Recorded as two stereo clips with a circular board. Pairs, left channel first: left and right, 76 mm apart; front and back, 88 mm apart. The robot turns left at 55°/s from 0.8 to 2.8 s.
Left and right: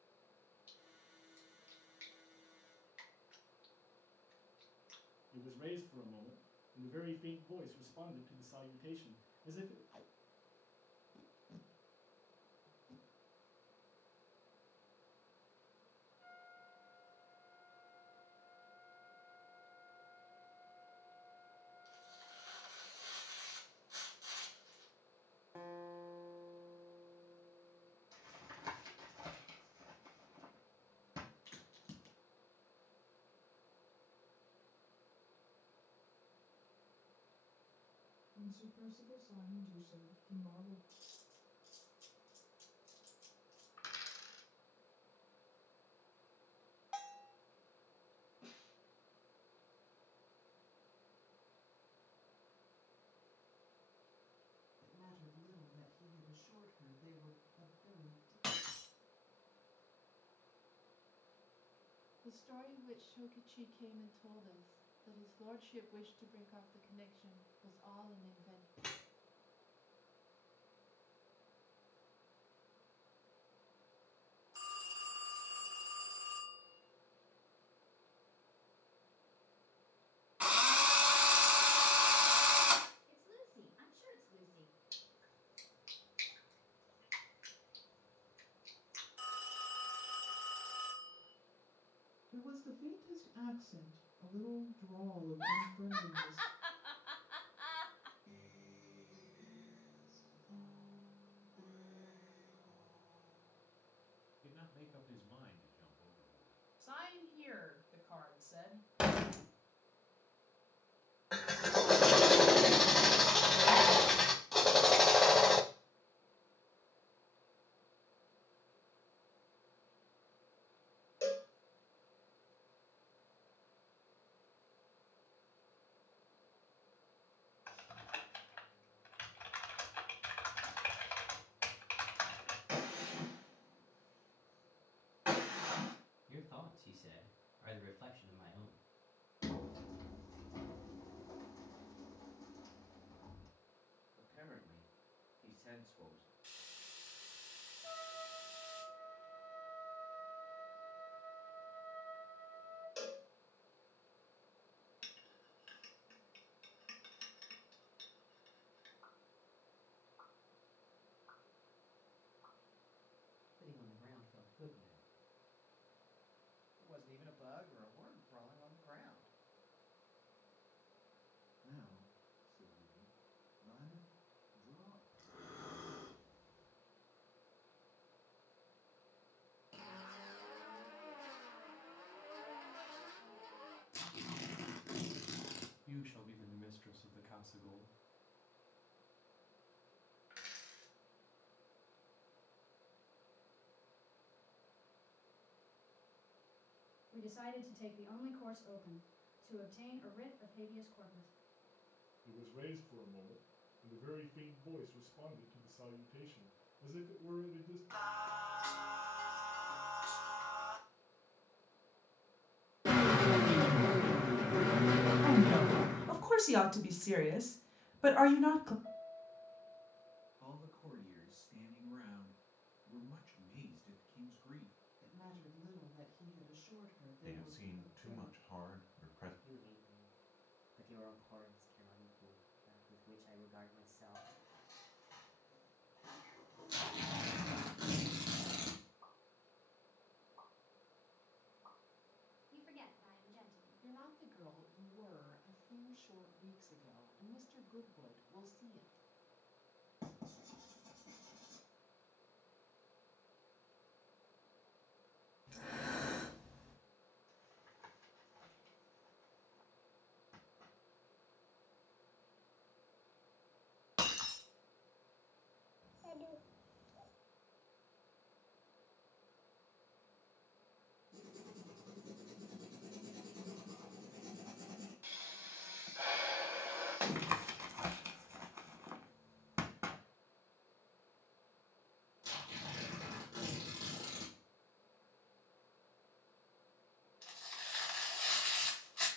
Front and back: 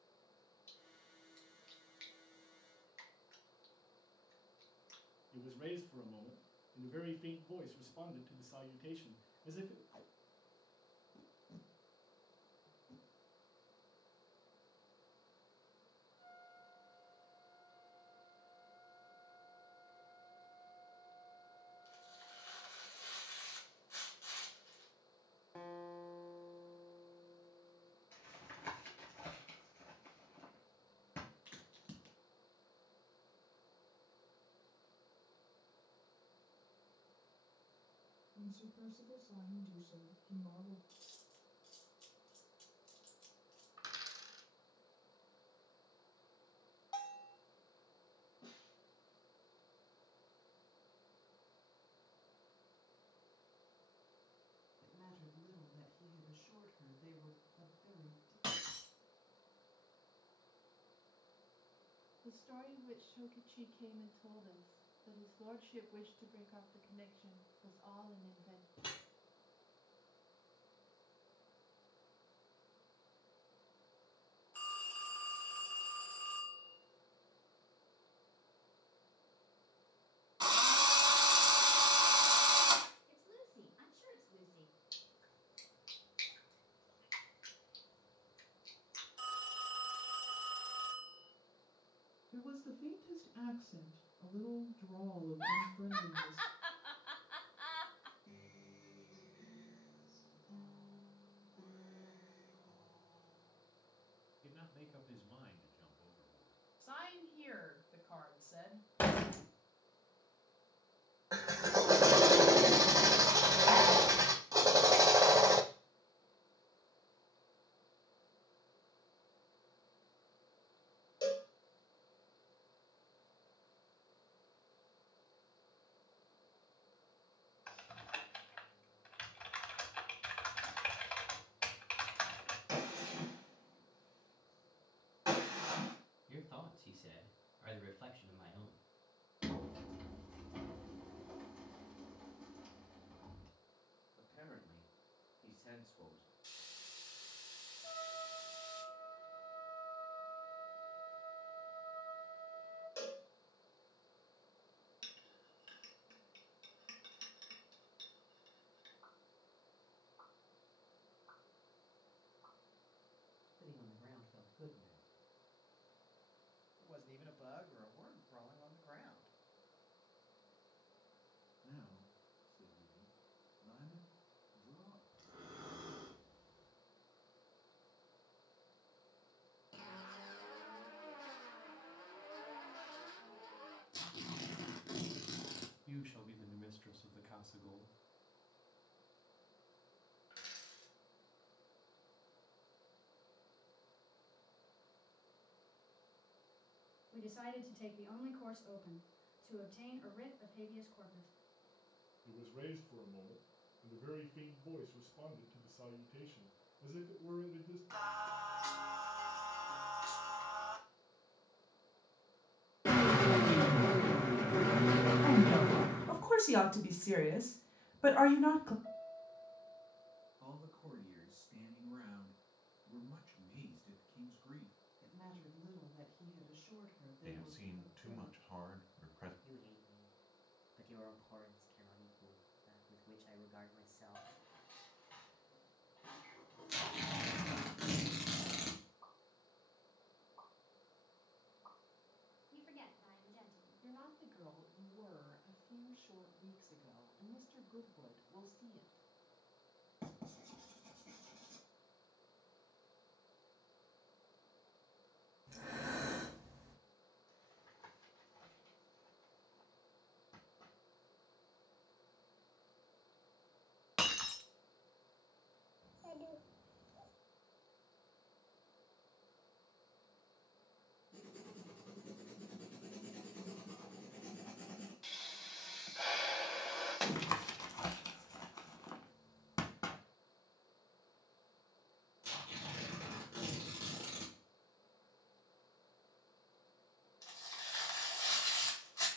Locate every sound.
0.7 s a splash: 40° right, 1.5 m; by 5.0 s 150° right, 1.5 m
5.3 s a man speaking: 90° right, 1.6 m
9.9 s tape being pulled: 10° left, 0.6 m
16.1 s a trumpet: 160° left, 1.3 m
21.9 s tearing paper: 55° right, 1.4 m
25.6 s a guitar: 65° right, 0.7 m
28.1 s tapping: 65° right, 1.7 m
31.4 s a crack: 125° left, 1.6 m
38.4 s a woman speaking: 150° right, 3 m
40.9 s chewing: 80° right, 1.8 m
43.8 s a dropped coin: 135° left, 0.6 m
46.9 s a bell: 15° right, 0.7 m
48.4 s a snare drum: 10° right, 1.5 m
54.8 s a woman speaking: 100° right, 3 m
58.4 s breaking glass: 175° left, 1.4 m
62.2 s a woman speaking: 175° left, 1.0 m
68.8 s dripping: 10° left, 1.0 m
74.5 s a phone ringing: 70° right, 1.5 m
80.4 s a drill: 160° right, 0.7 m
83.1 s a woman speaking: 140° right, 2.5 m
84.9 s a splash: 40° right, 1.6 m
89.2 s a phone ringing: 150° right, 1.7 m
92.3 s a woman speaking: 60° right, 2 m
95.4 s a giggle: 50° left, 0.6 m
98.3 s a guitar: 50° right, 2 m
104.4 s a man speaking: 115° left, 0.9 m
106.8 s a woman speaking: 45° right, 1.1 m
109.0 s a door slam: 30° right, 0.8 m
111.3 s a drill: 175° left, 0.5 m
121.2 s a cowbell: 35° left, 1.1 m
127.7 s typing on a keyboard: 65° left, 0.7 m
132.7 s a gunshot: 150° right, 2.5 m
136.3 s a man speaking: 105° right, 3 m
139.4 s a sliding door: 105° left, 0.6 m
144.2 s a man speaking: 30° right, 2.5 m
146.4 s frying: 25° right, 2.5 m
147.8 s a trumpet: straight ahead, 1.3 m
153.0 s a cowbell: 5° left, 1.5 m
155.0 s a clink: 165° left, 1.5 m
159.0 s a pop: 155° right, 2.5 m
163.6 s a man speaking: 160° right, 1.4 m
166.8 s a man speaking: 80° right, 0.9 m
171.6 s a man speaking: 65° right, 2.5 m
175.1 s breathing: 145° left, 1.0 m
179.7 s a zipper: 40° right, 1.4 m
183.9 s tearing paper: 35° left, 0.7 m
185.9 s a man speaking: 125° left, 1.0 m
190.3 s a dropped coin: 20° right, 1.2 m
197.1 s a woman speaking: 70° left, 1.2 m
202.2 s a man speaking: 120° right, 1.4 m
207.9 s singing: 140° right, 1.0 m
212.8 s a drill: 60° right, 3 m
215.2 s a woman speaking: 5° right, 1.0 m
218.8 s a piano: 125° right, 0.7 m
220.4 s a man speaking: 175° left, 1.4 m
225.0 s a woman speaking: 115° right, 2 m
227.2 s a man speaking: 100° left, 1.2 m
229.4 s a man speaking: 80° right, 1.3 m
234.2 s dishes clattering: 65° left, 1.0 m
236.7 s tearing paper: 95° right, 1.5 m
239.0 s a pop: 75° right, 2.5 m
242.5 s a woman speaking: 25° right, 1.8 m
243.8 s a woman speaking: 160° left, 1.0 m
250.0 s writing: 115° right, 2.5 m
255.5 s breathing: 160° left, 1.0 m
257.3 s tapping: 40° right, 2.5 m
264.0 s breaking glass: 95° right, 0.7 m
265.8 s a child speaking: 175° right, 0.6 m
271.1 s writing: 75° right, 1.1 m
275.0 s a pop: 90° right, 0.7 m
277.0 s tapping: 40° right, 0.6 m
282.2 s tearing paper: 125° right, 2.5 m
287.2 s tearing paper: 20° left, 1.6 m